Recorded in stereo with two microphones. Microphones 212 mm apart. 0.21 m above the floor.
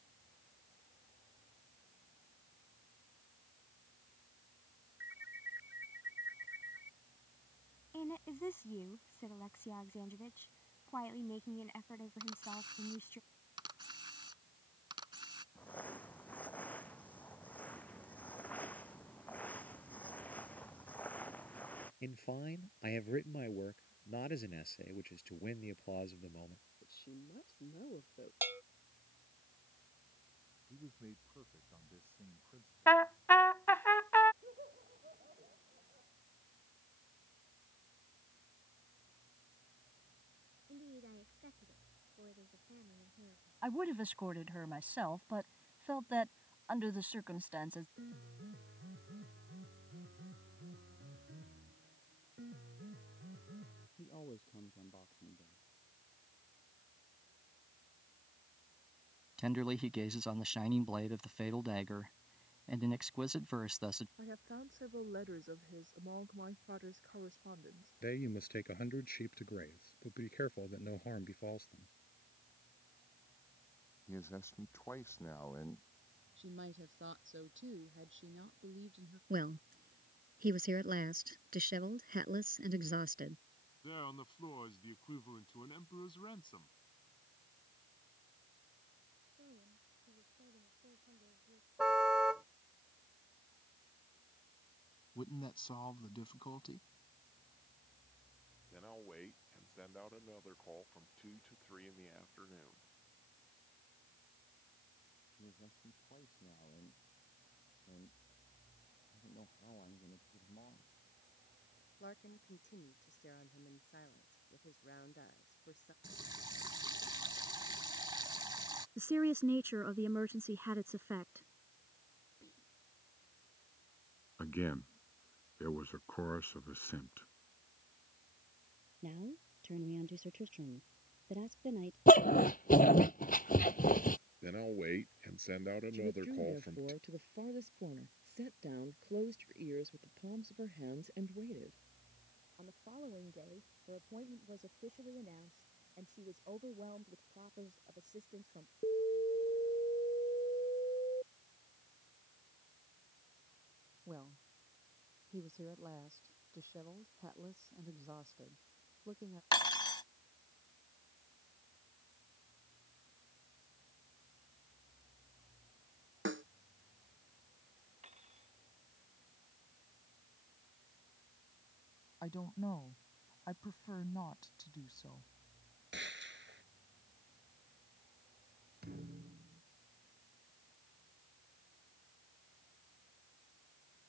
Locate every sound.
5.0 s an alarm: 10° right (ahead or behind)
7.9 s a woman speaking: 10° left (ahead or behind)
12.2 s a camera shutter: 25° right (ahead or behind)
15.6 s crumpling: 10° left (ahead or behind)
22.0 s a man speaking: 50° left (ahead or behind)
26.8 s a woman speaking: 50° left (ahead or behind)
28.4 s a bell: 10° right (ahead or behind)
30.7 s a man speaking: 10° right (ahead or behind)
32.9 s a trumpet: 10° left (ahead or behind)
34.4 s laughter: 50° right (ahead or behind)
40.7 s a woman speaking: 70° right (ahead or behind)
43.6 s a woman speaking: 10° right (ahead or behind)
48.0 s a piano: 80° right
54.0 s a man speaking: 30° left (ahead or behind)
59.4 s a man speaking: 5° right (ahead or behind)
64.2 s a woman speaking: 70° right (ahead or behind)
68.0 s a man speaking: 50° left (ahead or behind)
74.1 s a man speaking: 10° left (ahead or behind)
76.4 s a woman speaking: 80° right
79.3 s a woman speaking: 45° right (ahead or behind)
83.8 s a man speaking: 25° left (ahead or behind)
89.4 s a woman speaking: 65° right (ahead or behind)
91.8 s a car horn: 5° right (ahead or behind)
95.2 s a man speaking: 25° left (ahead or behind)
98.7 s a man speaking: 5° left (ahead or behind)
105.4 s a man speaking: 45° left (ahead or behind)
112.0 s a woman speaking: 65° left (ahead or behind)
116.0 s a running tap: 20° right (ahead or behind)
119.0 s a woman speaking: 10° right (ahead or behind)
122.4 s whispering: 15° left (ahead or behind)
124.4 s a man speaking: 10° left (ahead or behind)
129.0 s a woman speaking: 40° right (ahead or behind)
132.1 s a dog barking: 45° left (ahead or behind)
134.4 s a man speaking: 50° right (ahead or behind)
135.9 s a woman speaking: 55° right (ahead or behind)
142.6 s a woman speaking: 40° right (ahead or behind)
148.8 s an alarm: 45° left (ahead or behind)
154.1 s a woman speaking: 15° right (ahead or behind)
159.5 s cutlery clinking: 25° left (ahead or behind)
166.2 s a snare drum: 75° right (ahead or behind)
168.0 s cutlery clinking: 35° right (ahead or behind)
172.2 s a woman speaking: 20° left (ahead or behind)
175.9 s a gunshot: 70° right (ahead or behind)
178.8 s a thud: 50° right (ahead or behind)